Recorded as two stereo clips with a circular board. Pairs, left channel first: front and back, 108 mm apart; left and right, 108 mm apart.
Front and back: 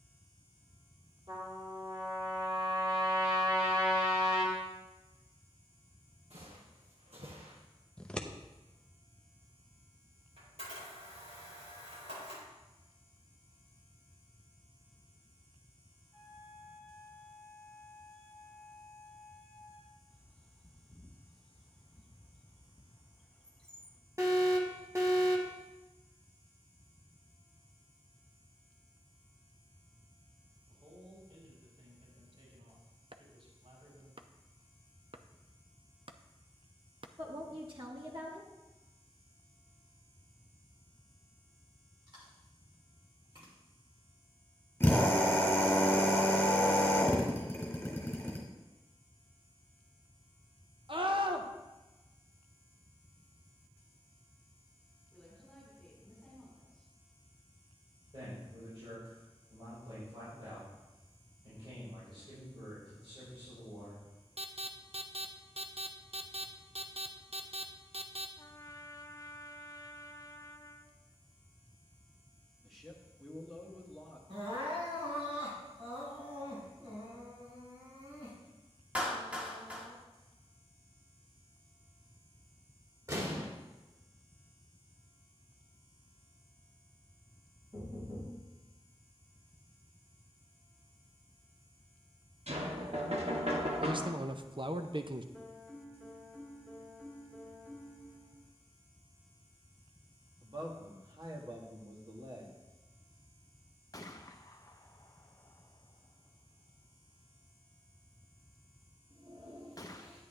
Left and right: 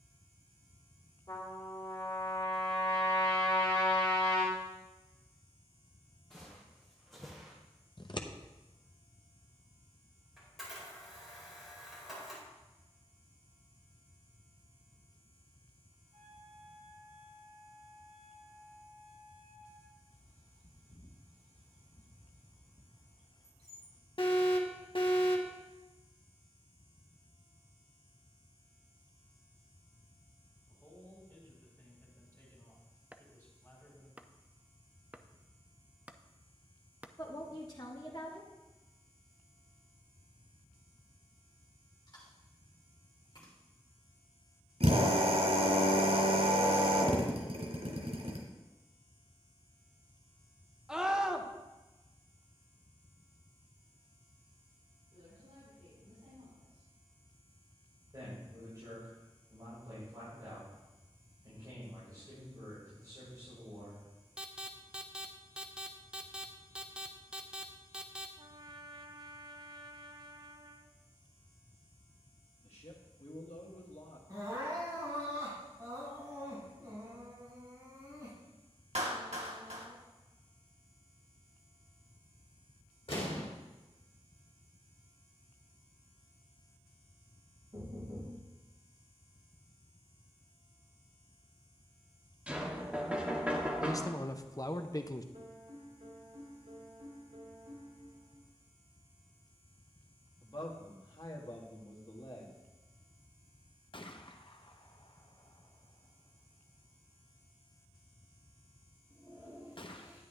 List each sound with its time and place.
1.3 s a trumpet: 145° left, 3 m
6.3 s footsteps: 170° left, 3 m; by 7.6 s 175° right, 2 m
8.0 s scissors: 75° left, 0.7 m
10.4 s a camera shutter: straight behind, 5 m
16.1 s a flute: 100° right, 3.5 m
20.1 s a bird: 80° left, 1.6 m
24.2 s an alarm: 120° left, 1.4 m
30.7 s a man speaking: 160° left, 5.5 m
33.1 s chopping: 165° right, 0.5 m
37.2 s a woman speaking: 140° left, 1.5 m
42.1 s chewing: 140° left, 2.5 m
44.8 s a drill: 75° right, 2.5 m
50.9 s a scream: 175° right, 1.0 m
55.1 s a woman speaking: 85° right, 4 m
58.1 s a man speaking: 145° right, 4.5 m
64.4 s an alarm: 170° right, 0.7 m
68.4 s a trumpet: 55° right, 0.5 m
72.6 s a man speaking: 90° left, 1.3 m
74.3 s crying: 145° right, 5 m
79.0 s a clap: 100° right, 1.5 m
83.1 s an explosion: 120° left, 2 m
87.7 s knocking: 135° right, 4 m
92.5 s knocking: 170° right, 1.3 m
93.8 s a man speaking: 145° left, 0.7 m
95.3 s a piano: 95° right, 2 m
100.4 s a man speaking: 130° left, 1.6 m
103.9 s a gunshot: 55° left, 0.6 m
109.1 s a toilet flushing: 160° right, 2.5 m